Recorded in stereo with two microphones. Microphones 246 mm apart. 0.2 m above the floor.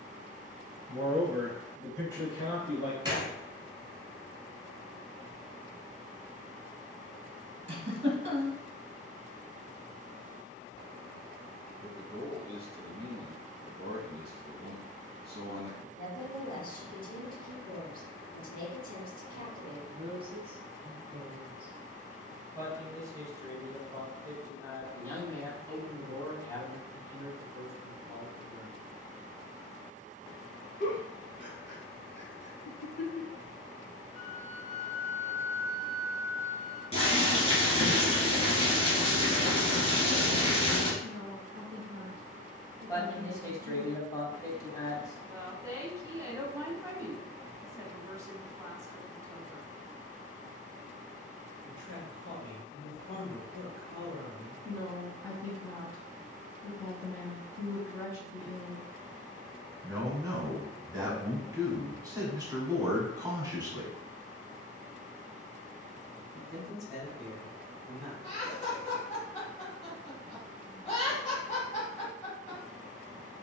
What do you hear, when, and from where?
0.9 s a man speaking: 35° right (ahead or behind), 1.4 m; by 3.0 s 35° left (ahead or behind), 2.0 m
3.0 s a gunshot: 15° right (ahead or behind), 1.2 m
7.7 s a giggle: 25° right (ahead or behind), 1.1 m
11.8 s a man speaking: 25° right (ahead or behind), 1.6 m
16.0 s a woman speaking: 40° left (ahead or behind), 1.9 m
19.9 s a woman speaking: 25° right (ahead or behind), 1.1 m
22.6 s a man speaking: 15° right (ahead or behind), 1.2 m
24.9 s a man speaking: 10° left (ahead or behind), 1.7 m
30.8 s a giggle: 45° left (ahead or behind), 0.8 m
34.1 s a flute: 10° right (ahead or behind), 1.7 m
36.9 s boiling: 25° left (ahead or behind), 1.5 m
41.0 s a woman speaking: 20° right (ahead or behind), 1.4 m
42.9 s a man speaking: 15° left (ahead or behind), 1.0 m
45.3 s a woman speaking: 15° right (ahead or behind), 1.0 m
51.6 s a man speaking: 45° left (ahead or behind), 2 m
54.6 s a woman speaking: 15° left (ahead or behind), 1.2 m
59.8 s a man speaking: 15° right (ahead or behind), 1.3 m
66.3 s a man speaking: centre (ahead or behind), 2 m
68.2 s laughter: 30° left (ahead or behind), 1.8 m